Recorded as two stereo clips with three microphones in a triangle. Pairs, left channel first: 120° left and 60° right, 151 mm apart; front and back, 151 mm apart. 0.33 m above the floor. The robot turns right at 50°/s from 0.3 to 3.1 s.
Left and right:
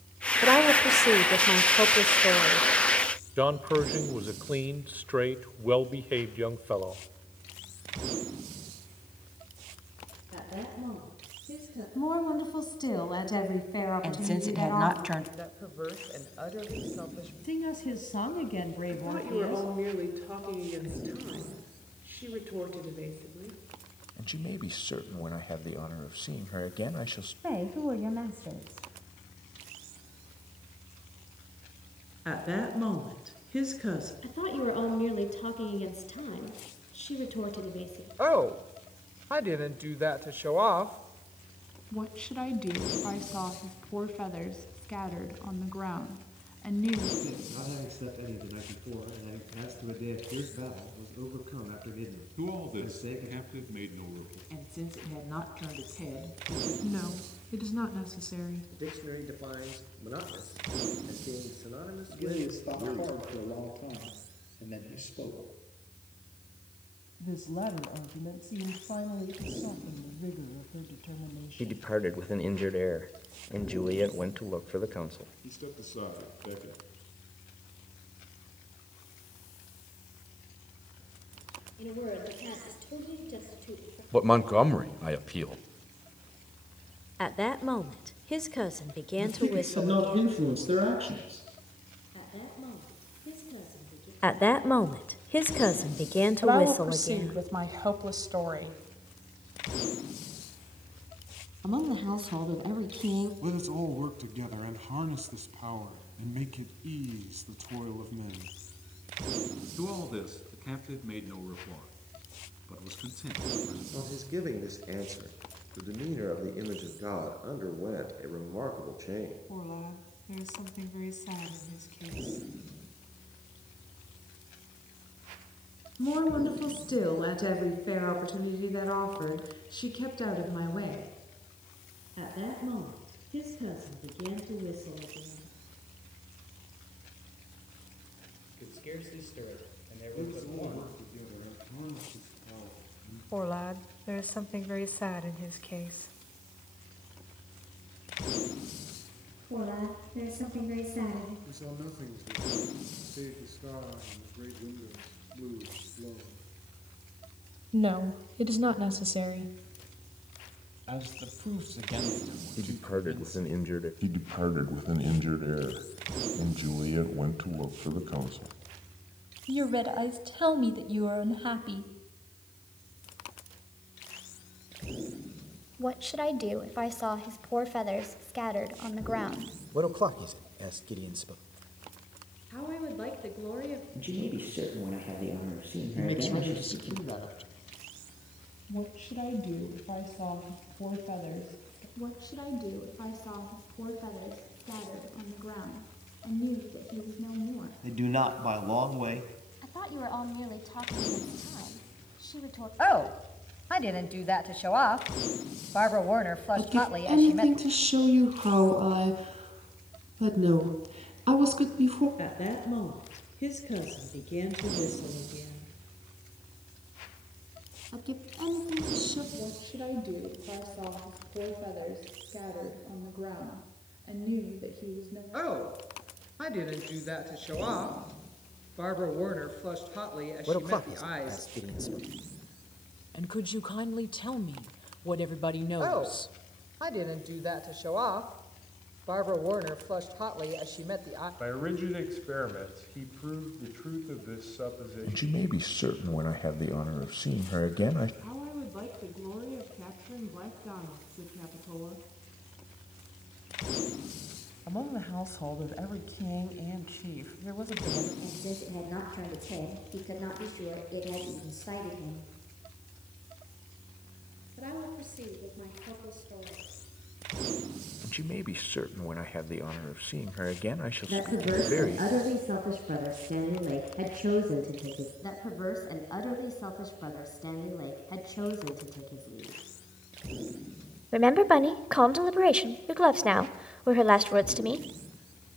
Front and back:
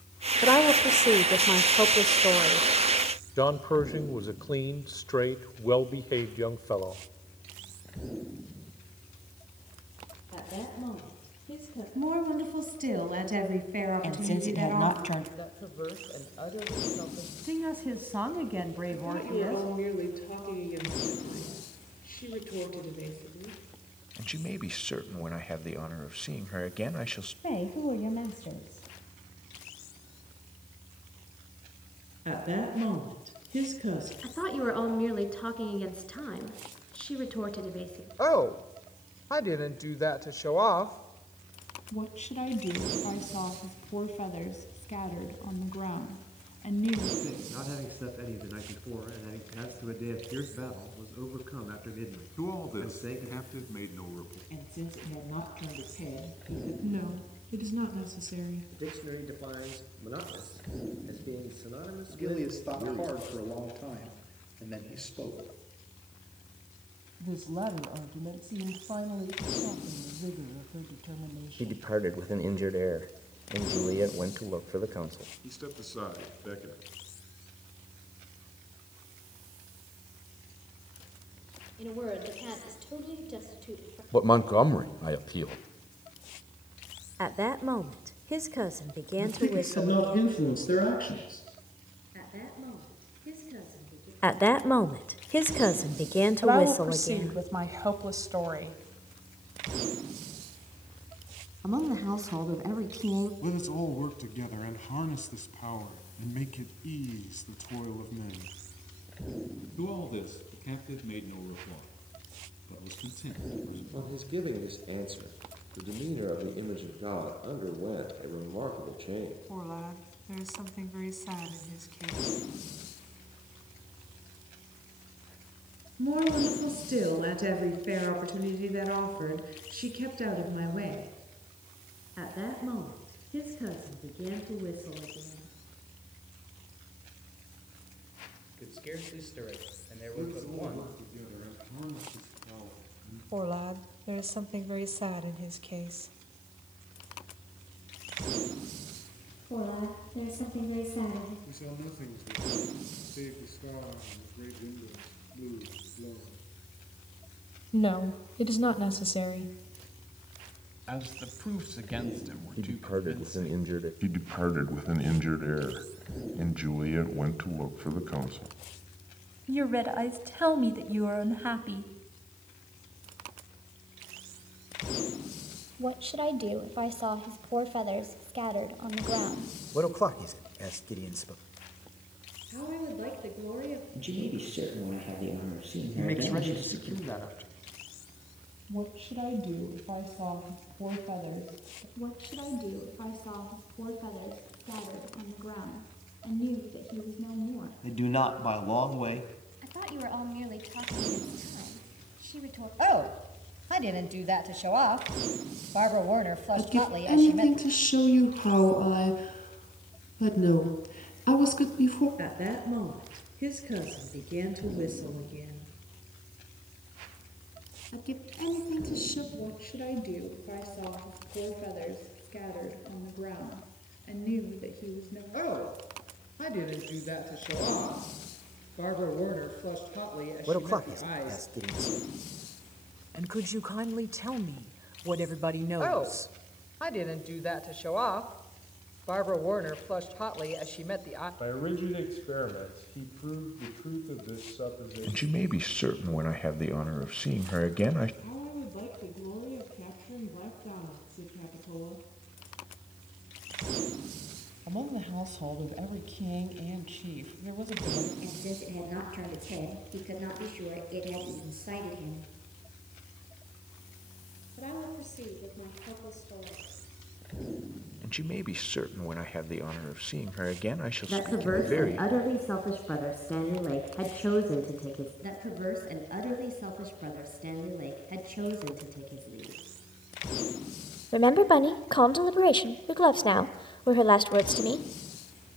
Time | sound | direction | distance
0.4 | a woman speaking | straight ahead | 0.8 m
3.4 | a man speaking | 5° left | 0.9 m
10.3 | a woman speaking | 55° right | 8.5 m
11.9 | a woman speaking | straight behind | 3 m
14.0 | a woman speaking | 25° left | 2.5 m
15.3 | a woman speaking | 35° left | 1.8 m
17.4 | a woman speaking | 105° left | 2.0 m
18.9 | a woman speaking | 15° left | 7 m
24.2 | a man speaking | 85° left | 1.3 m
27.4 | a woman speaking | 15° left | 1.8 m
32.2 | a woman speaking | 145° right | 5 m
34.2 | a woman speaking | 85° left | 4.5 m
38.2 | a woman speaking | 5° right | 1.0 m
41.9 | a woman speaking | 35° left | 2.5 m
47.2 | a man speaking | 100° right | 3 m
52.4 | a man speaking | 70° right | 3 m
54.5 | a woman speaking | 30° left | 3.5 m
56.8 | a woman speaking | 155° right | 3.5 m
58.7 | a man speaking | 120° right | 4.5 m
62.1 | a man speaking | 85° left | 7 m
67.2 | a woman speaking | 130° left | 1.6 m
71.6 | a man speaking | 165° right | 1.1 m
75.4 | a man speaking | 90° left | 3.5 m
81.8 | a woman speaking | 95° left | 8 m
84.1 | a man speaking | 30° left | 1.2 m
87.2 | a woman speaking | 165° right | 0.9 m
89.2 | a man speaking | 15° right | 5 m
92.1 | a woman speaking | 170° left | 6.5 m
94.2 | a woman speaking | 60° left | 1.0 m
96.4 | a woman speaking | 120° right | 2.0 m
101.6 | a woman speaking | 115° right | 2.5 m
103.4 | a man speaking | 25° right | 2 m
109.8 | a man speaking | 25° left | 2.5 m
113.9 | a man speaking | 130° right | 4.5 m
119.5 | a woman speaking | 90° left | 3 m
126.0 | a woman speaking | straight behind | 5 m
132.2 | a woman speaking | 100° right | 4.5 m
138.6 | a man speaking | 85° left | 7 m
140.1 | a man speaking | 155° left | 5.5 m
143.3 | a woman speaking | 165° right | 1.5 m
149.5 | a woman speaking | 55° right | 6 m
151.4 | a man speaking | 5° left | 5.5 m
157.7 | a woman speaking | 30° right | 1.8 m
160.9 | a man speaking | 100° right | 1.7 m
162.6 | a man speaking | 170° left | 0.9 m
164.0 | a man speaking | 100° right | 1.9 m
169.5 | a woman speaking | 110° right | 2.5 m
175.8 | a woman speaking | 150° right | 1.7 m
179.7 | a man speaking | 55° right | 1.2 m
182.5 | a woman speaking | 155° right | 6.5 m
183.9 | a man speaking | 135° right | 6.5 m
186.0 | a man speaking | 75° left | 3.5 m
188.7 | a woman speaking | 140° left | 3 m
192.0 | a woman speaking | 55° left | 4.5 m
197.8 | a man speaking | 35° right | 2 m
199.6 | a woman speaking | straight behind | 2.5 m
202.8 | a woman speaking | 160° right | 1.9 m
206.6 | a woman speaking | 20° right | 3.5 m
212.2 | a woman speaking | 160° left | 5 m
217.9 | a woman speaking | 5° right | 3.5 m
219.3 | a woman speaking | straight ahead | 7 m
225.3 | a woman speaking | 25° left | 5 m
230.5 | a man speaking | 135° left | 0.9 m
233.1 | a woman speaking | 125° left | 1.0 m
235.8 | a woman speaking | 75° right | 1.3 m
241.4 | a man speaking | 30° left | 1.9 m
245.0 | a man speaking | 80° left | 1.2 m
248.2 | a woman speaking | 25° left | 3.5 m
254.7 | a woman speaking | 170° right | 2 m
258.2 | a woman speaking | 175° right | 6 m
264.6 | a woman speaking | 35° right | 6.5 m
268.0 | a man speaking | 70° left | 0.8 m
271.1 | a woman speaking | 80° right | 3 m
275.2 | a woman speaking | 175° right | 3.5 m
281.1 | a woman speaking | 20° left | 1.0 m